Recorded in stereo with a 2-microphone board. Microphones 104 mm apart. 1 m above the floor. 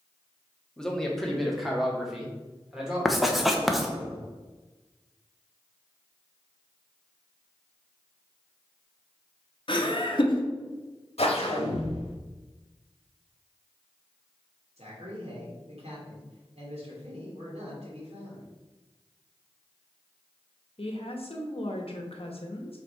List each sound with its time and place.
0.8 s a man speaking: 5° left (ahead or behind), 1.4 m; by 4.0 s 10° right (ahead or behind), 3 m
3.0 s writing: centre (ahead or behind), 0.8 m
9.7 s laughter: 50° left (ahead or behind), 1.3 m
11.2 s a whoosh: 75° left (ahead or behind), 1.3 m
14.8 s a man speaking: 80° right, 3 m
20.8 s a woman speaking: 65° left (ahead or behind), 1.3 m